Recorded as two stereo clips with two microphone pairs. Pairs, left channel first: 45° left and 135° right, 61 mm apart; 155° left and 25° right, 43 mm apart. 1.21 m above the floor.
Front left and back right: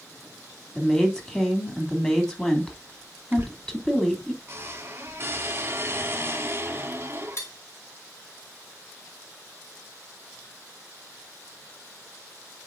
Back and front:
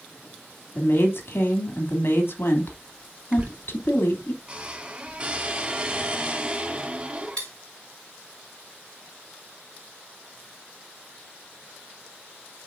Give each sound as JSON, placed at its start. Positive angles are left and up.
{"t": 0.8, "sound": "a woman speaking", "azimuth_deg": 125, "distance_m": 2.5}
{"t": 3.3, "sound": "a squeak", "azimuth_deg": -80, "distance_m": 1.6}
{"t": 7.4, "sound": "cutlery clinking", "azimuth_deg": 85, "distance_m": 6.5}